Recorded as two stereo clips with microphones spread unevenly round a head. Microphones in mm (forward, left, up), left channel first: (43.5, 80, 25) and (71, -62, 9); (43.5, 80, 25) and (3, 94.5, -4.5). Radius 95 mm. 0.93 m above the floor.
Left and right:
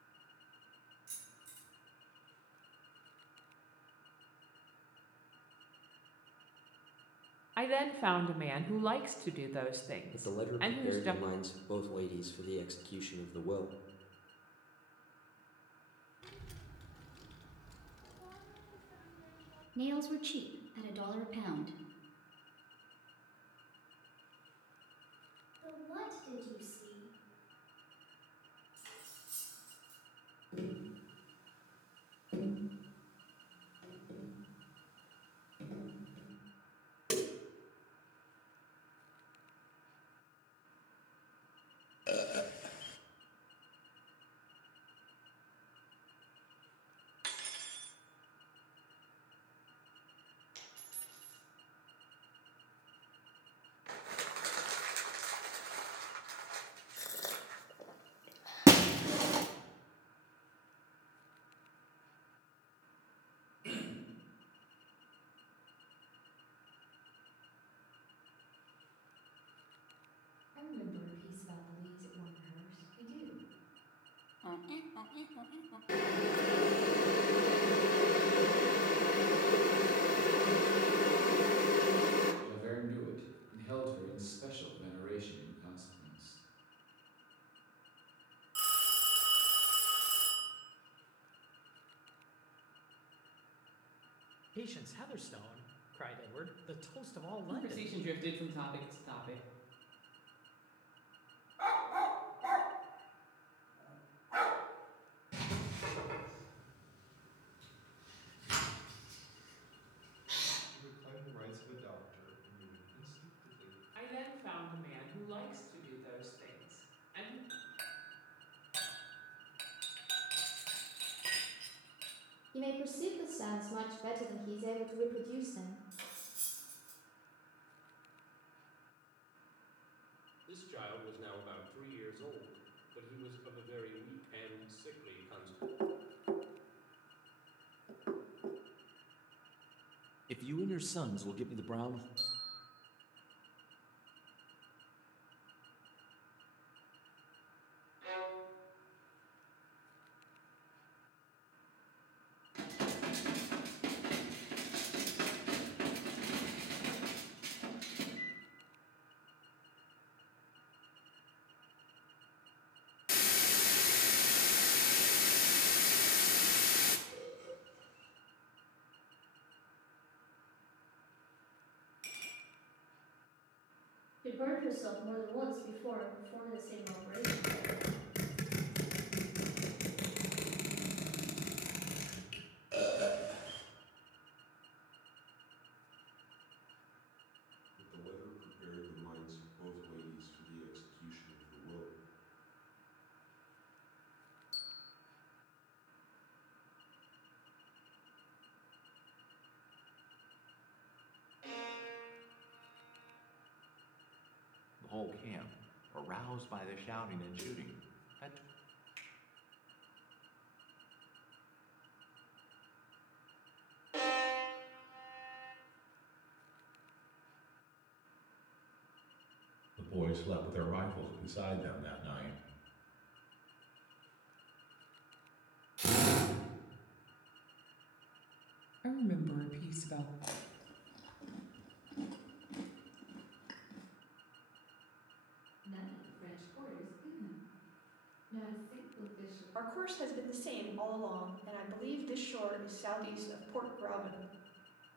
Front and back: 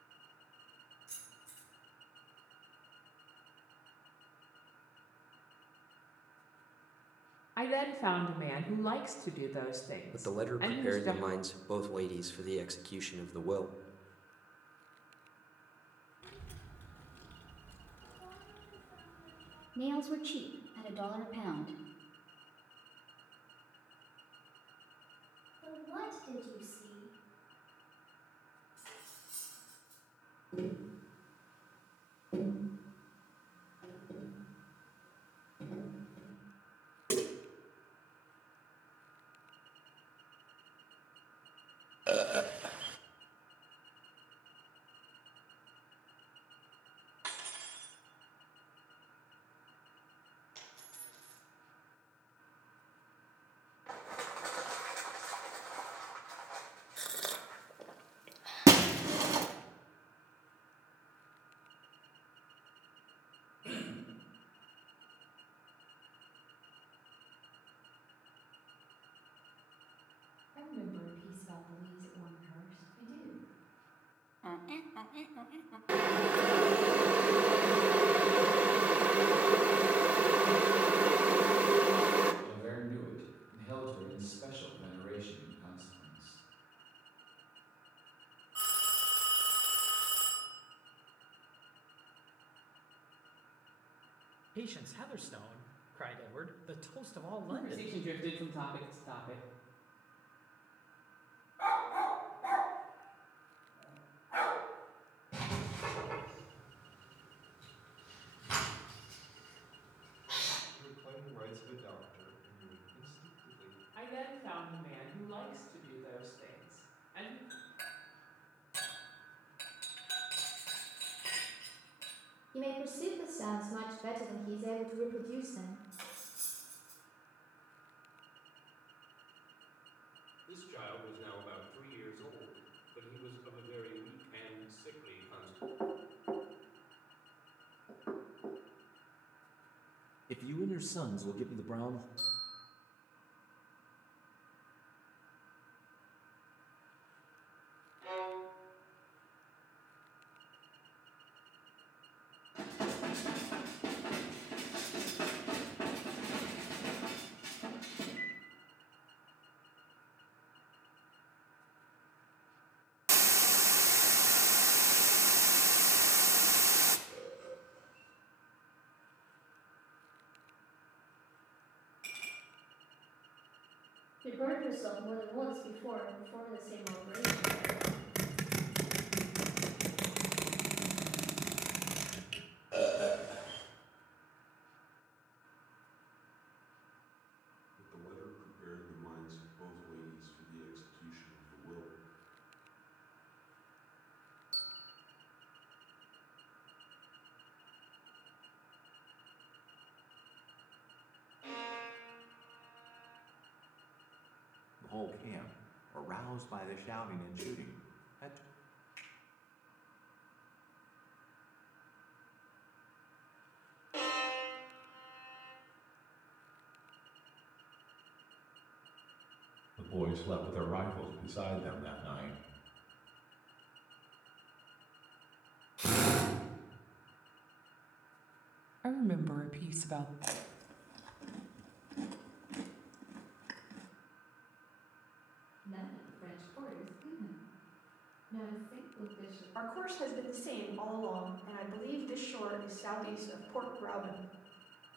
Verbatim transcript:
I then found a man who likes to do those things. But the letter prepared the minds of both ladies for the execution of the will. Nails were cheap, at a dollar a pound. But what did you see? Javert knew it and held her in special veneration in consequence. Patience Heatherstone, cried Edward, the toast of all London. Conversation drifted from topic to topic. He may perceive the sounds much better than he is able to reproduce them. This child was now about three years old, but he was of a very weak and sickly constitution. If you and your sons will give me the brown... She burned herself more than once before performing the same operation. But the letter prepared the minds of both ladies for the execution of the will. The whole camp, aroused by the shouting and shooting, had to The boys slept with their rifles beside them that night. I remember a piece about Our course has been the same all along, and I believe this shore is southeast of Port Gräuben.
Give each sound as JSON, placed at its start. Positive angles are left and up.
{"t": 1.1, "sound": "keys jangling", "azimuth_deg": -90, "distance_m": 6.0}
{"t": 7.6, "sound": "a woman speaking", "azimuth_deg": -15, "distance_m": 0.7}
{"t": 10.1, "sound": "a man speaking", "azimuth_deg": 145, "distance_m": 0.9}
{"t": 16.2, "sound": "a child speaking", "azimuth_deg": 10, "distance_m": 2.5}
{"t": 19.8, "sound": "a woman speaking", "azimuth_deg": -95, "distance_m": 1.6}
{"t": 25.6, "sound": "a woman speaking", "azimuth_deg": -85, "distance_m": 5.5}
{"t": 28.8, "sound": "cutlery clinking", "azimuth_deg": -100, "distance_m": 4.0}
{"t": 30.5, "sound": "tapping", "azimuth_deg": -80, "distance_m": 3.0}
{"t": 37.1, "sound": "a snare drum", "azimuth_deg": 10, "distance_m": 3.0}
{"t": 42.1, "sound": "a bird", "azimuth_deg": 85, "distance_m": 0.6}
{"t": 47.2, "sound": "cutlery clinking", "azimuth_deg": -125, "distance_m": 1.0}
{"t": 50.5, "sound": "a dropped coin", "azimuth_deg": -100, "distance_m": 4.0}
{"t": 53.9, "sound": "crushing", "azimuth_deg": -110, "distance_m": 0.6}
{"t": 57.0, "sound": "a gasp", "azimuth_deg": 40, "distance_m": 1.0}
{"t": 58.7, "sound": "breaking glass", "azimuth_deg": -155, "distance_m": 0.5}
{"t": 63.6, "sound": "throat clearing", "azimuth_deg": -65, "distance_m": 5.0}
{"t": 70.5, "sound": "a woman speaking", "azimuth_deg": -80, "distance_m": 4.0}
{"t": 74.4, "sound": "a squeak", "azimuth_deg": 40, "distance_m": 0.7}
{"t": 75.9, "sound": "boiling", "azimuth_deg": 90, "distance_m": 1.2}
{"t": 82.4, "sound": "a man speaking", "azimuth_deg": -70, "distance_m": 4.0}
{"t": 88.5, "sound": "a phone ringing", "azimuth_deg": -90, "distance_m": 3.5}
{"t": 94.5, "sound": "a man speaking", "azimuth_deg": -170, "distance_m": 0.8}
{"t": 97.5, "sound": "a man speaking", "azimuth_deg": -100, "distance_m": 1.5}
{"t": 101.6, "sound": "a dog barking", "azimuth_deg": -5, "distance_m": 3.5}
{"t": 105.3, "sound": "writing", "azimuth_deg": -100, "distance_m": 6.0}
{"t": 110.7, "sound": "a man speaking", "azimuth_deg": -70, "distance_m": 3.5}
{"t": 114.0, "sound": "a woman speaking", "azimuth_deg": -75, "distance_m": 3.0}
{"t": 117.5, "sound": "a clink", "azimuth_deg": -40, "distance_m": 2.5}
{"t": 122.5, "sound": "a woman speaking", "azimuth_deg": -140, "distance_m": 1.1}
{"t": 125.9, "sound": "cutlery clinking", "azimuth_deg": -110, "distance_m": 3.5}
{"t": 130.5, "sound": "a man speaking", "azimuth_deg": -20, "distance_m": 3.5}
{"t": 135.6, "sound": "knocking", "azimuth_deg": -110, "distance_m": 0.5}
{"t": 140.3, "sound": "a man speaking", "azimuth_deg": 5, "distance_m": 0.7}
{"t": 142.2, "sound": "a bell", "azimuth_deg": -80, "distance_m": 4.0}
{"t": 148.0, "sound": "a violin", "azimuth_deg": -105, "distance_m": 1.3}
{"t": 152.6, "sound": "dishes clattering", "azimuth_deg": -70, "distance_m": 1.6}
{"t": 158.2, "sound": "a microwave", "azimuth_deg": 40, "distance_m": 0.7}
{"t": 163.1, "sound": "a hiss", "azimuth_deg": 145, "distance_m": 0.6}
{"t": 167.1, "sound": "a bird", "azimuth_deg": -120, "distance_m": 3.0}
{"t": 172.0, "sound": "a clink", "azimuth_deg": -110, "distance_m": 4.5}
{"t": 174.2, "sound": "a woman speaking", "azimuth_deg": -85, "distance_m": 3.5}
{"t": 176.9, "sound": "a zipper", "azimuth_deg": 80, "distance_m": 1.3}
{"t": 182.7, "sound": "a bird", "azimuth_deg": -95, "distance_m": 3.5}
{"t": 187.8, "sound": "a man speaking", "azimuth_deg": -80, "distance_m": 5.0}
{"t": 194.5, "sound": "a bell", "azimuth_deg": 55, "distance_m": 1.4}
{"t": 201.4, "sound": "a violin", "azimuth_deg": -60, "distance_m": 4.5}
{"t": 204.8, "sound": "a man speaking", "azimuth_deg": 20, "distance_m": 1.3}
{"t": 207.4, "sound": "a snare drum", "azimuth_deg": -55, "distance_m": 3.5}
{"t": 209.0, "sound": "a finger snap", "azimuth_deg": -30, "distance_m": 3.5}
{"t": 213.9, "sound": "a violin", "azimuth_deg": -5, "distance_m": 2.5}
{"t": 219.8, "sound": "a man speaking", "azimuth_deg": -110, "distance_m": 3.5}
{"t": 225.8, "sound": "a drill", "azimuth_deg": -120, "distance_m": 1.8}
{"t": 228.8, "sound": "a woman speaking", "azimuth_deg": 145, "distance_m": 0.9}
{"t": 230.2, "sound": "chewing", "azimuth_deg": 175, "distance_m": 0.8}
{"t": 235.6, "sound": "a woman speaking", "azimuth_deg": -100, "distance_m": 4.5}
{"t": 239.6, "sound": "a woman speaking", "azimuth_deg": -25, "distance_m": 3.0}